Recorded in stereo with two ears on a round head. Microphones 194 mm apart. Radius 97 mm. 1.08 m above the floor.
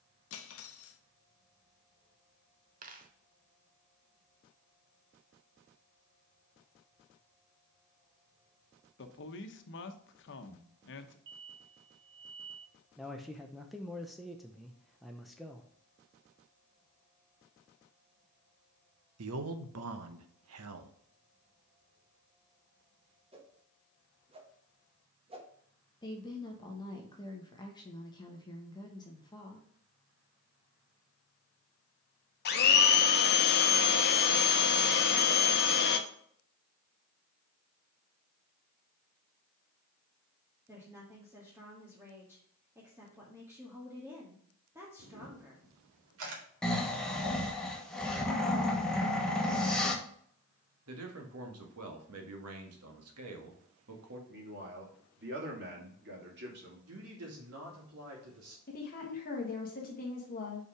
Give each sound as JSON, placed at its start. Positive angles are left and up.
{"t": 0.3, "sound": "cutlery clinking", "side_deg": 65, "distance_m": 0.8}
{"t": 2.8, "sound": "a dropped coin", "side_deg": -35, "distance_m": 0.9}
{"t": 9.0, "sound": "a man speaking", "side_deg": 55, "distance_m": 1.0}
{"t": 11.3, "sound": "an explosion", "side_deg": -55, "distance_m": 0.8}
{"t": 13.0, "sound": "a man speaking", "side_deg": 0, "distance_m": 0.6}
{"t": 19.2, "sound": "a man speaking", "side_deg": -70, "distance_m": 0.9}
{"t": 23.3, "sound": "a whoosh", "side_deg": -25, "distance_m": 1.4}
{"t": 26.0, "sound": "a woman speaking", "side_deg": 20, "distance_m": 1.3}
{"t": 32.5, "sound": "a blender", "side_deg": 45, "distance_m": 0.8}
{"t": 40.7, "sound": "a woman speaking", "side_deg": -10, "distance_m": 1.8}
{"t": 45.0, "sound": "a camera shutter", "side_deg": -65, "distance_m": 2.0}
{"t": 46.6, "sound": "snoring", "side_deg": 5, "distance_m": 1.3}
{"t": 50.9, "sound": "a man speaking", "side_deg": -75, "distance_m": 1.7}
{"t": 54.3, "sound": "a man speaking", "side_deg": -50, "distance_m": 2.5}
{"t": 56.9, "sound": "a man speaking", "side_deg": -70, "distance_m": 3.0}
{"t": 58.7, "sound": "a woman speaking", "side_deg": 40, "distance_m": 1.3}